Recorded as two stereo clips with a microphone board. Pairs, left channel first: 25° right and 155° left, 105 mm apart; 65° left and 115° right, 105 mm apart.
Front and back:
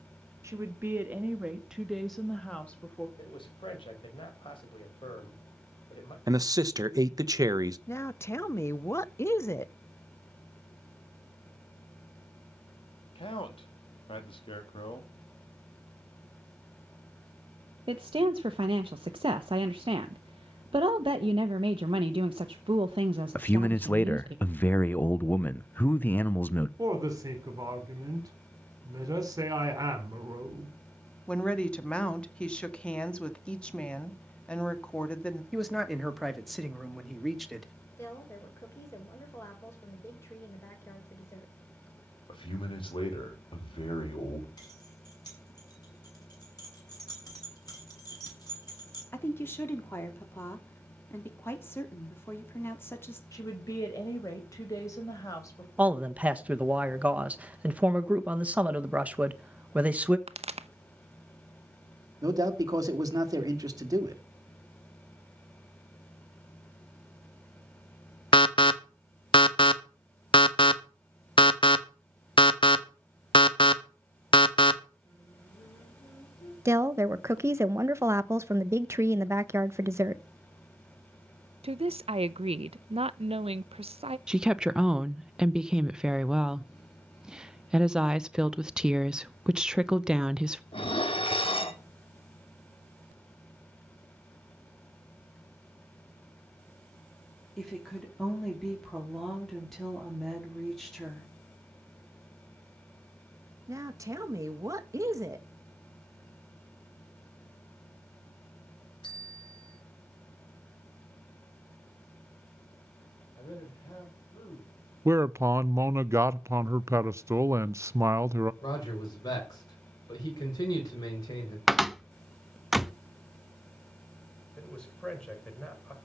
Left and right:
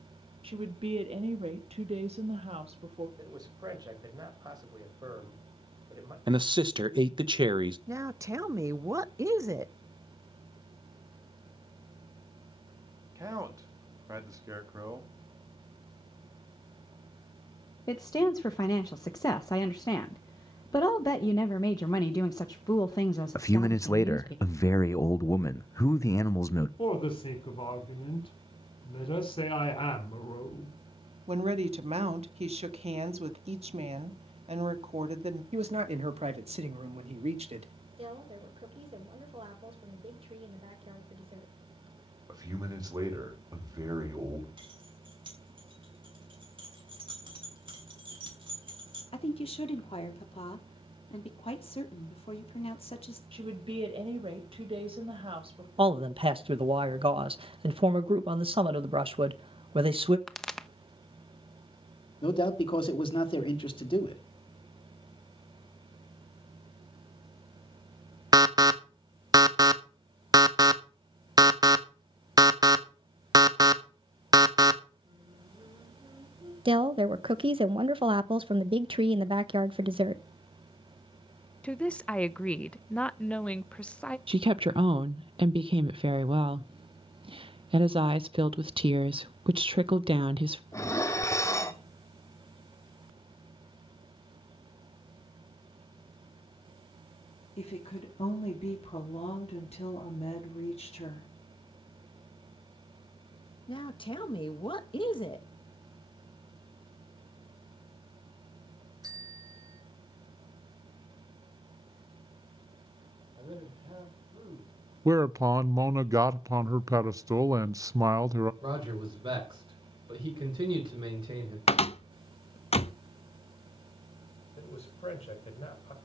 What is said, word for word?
She would be at any rate two days in the house before... It was French, I could not possibly affirm. But it might... And the sister ate the cherries. Now tell me, what is it? Count, cried the Scarecrow. It stands for financial success, I understand. But I'll bet you never made your money doing such fool things as... A few minutes later, a very old woman, who the animals know... For the sake of argument, let us say I am a rogue. When ready to mount, he shook hands with each man and recorded that he was not in her private sitting room when he reached it. Still, there were cookies and wonderful apples from the big tree in the backyard for dessert. A few minutes later, a very old... I think you should inquire, Papa, and be quite certain before you pronounce such as... She would be at any rate two days in the house before... All of them pass through the wire gauze and form a group on the summit of the brushwood, where they swip... No doubt because it was not their interest to do it. Still, there were cookies and wonderful apples from the big tree in the backyard for dessert. To this I agreed, not knowing precisely... She kept her own, and became it very well. And his eyes filled with tears, which trickled down his... If it could only be prolonged until Ahmed reached her. Now tell me, what is it? Whereupon Mona got upon her pedestal and smiled her... Roger was vexed, but he continued to maintain it. It was French, I could not...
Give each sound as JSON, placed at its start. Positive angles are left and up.
{"t": 0.4, "sound": "a woman speaking", "azimuth_deg": -140, "distance_m": 2.0}
{"t": 3.2, "sound": "a man speaking", "azimuth_deg": -60, "distance_m": 5.0}
{"t": 6.3, "sound": "a man speaking", "azimuth_deg": -150, "distance_m": 0.9}
{"t": 7.9, "sound": "a woman speaking", "azimuth_deg": -75, "distance_m": 0.7}
{"t": 13.2, "sound": "a man speaking", "azimuth_deg": -55, "distance_m": 2.5}
{"t": 17.9, "sound": "a woman speaking", "azimuth_deg": 120, "distance_m": 1.0}
{"t": 23.4, "sound": "a man speaking", "azimuth_deg": 35, "distance_m": 0.6}
{"t": 26.8, "sound": "a woman speaking", "azimuth_deg": 100, "distance_m": 3.5}
{"t": 31.3, "sound": "a woman speaking", "azimuth_deg": -105, "distance_m": 1.7}
{"t": 35.5, "sound": "a man speaking", "azimuth_deg": -110, "distance_m": 2.0}
{"t": 38.0, "sound": "a woman speaking", "azimuth_deg": -90, "distance_m": 5.0}
{"t": 42.3, "sound": "a man speaking", "azimuth_deg": -60, "distance_m": 5.0}
{"t": 44.6, "sound": "keys jangling", "azimuth_deg": -75, "distance_m": 7.0}
{"t": 49.1, "sound": "a woman speaking", "azimuth_deg": 45, "distance_m": 3.0}
{"t": 53.3, "sound": "a woman speaking", "azimuth_deg": -80, "distance_m": 5.0}
{"t": 55.8, "sound": "a man speaking", "azimuth_deg": -125, "distance_m": 1.3}
{"t": 60.3, "sound": "a pop", "azimuth_deg": 155, "distance_m": 0.9}
{"t": 62.2, "sound": "a man speaking", "azimuth_deg": 105, "distance_m": 2.5}
{"t": 68.3, "sound": "an alarm", "azimuth_deg": -60, "distance_m": 1.1}
{"t": 75.0, "sound": "singing", "azimuth_deg": -70, "distance_m": 6.5}
{"t": 76.7, "sound": "a woman speaking", "azimuth_deg": -140, "distance_m": 1.0}
{"t": 81.6, "sound": "a woman speaking", "azimuth_deg": 145, "distance_m": 0.7}
{"t": 84.3, "sound": "a woman speaking", "azimuth_deg": -120, "distance_m": 0.6}
{"t": 90.7, "sound": "dishes clattering", "azimuth_deg": 5, "distance_m": 1.5}
{"t": 97.6, "sound": "a woman speaking", "azimuth_deg": 65, "distance_m": 2.5}
{"t": 103.7, "sound": "a woman speaking", "azimuth_deg": 100, "distance_m": 1.7}
{"t": 109.0, "sound": "a bell", "azimuth_deg": -60, "distance_m": 5.5}
{"t": 113.3, "sound": "a man speaking", "azimuth_deg": -75, "distance_m": 5.5}
{"t": 115.0, "sound": "a man speaking", "azimuth_deg": -150, "distance_m": 0.5}
{"t": 118.6, "sound": "a man speaking", "azimuth_deg": -75, "distance_m": 6.0}
{"t": 121.7, "sound": "a cupboard door", "azimuth_deg": 70, "distance_m": 0.6}
{"t": 124.6, "sound": "a man speaking", "azimuth_deg": 60, "distance_m": 5.5}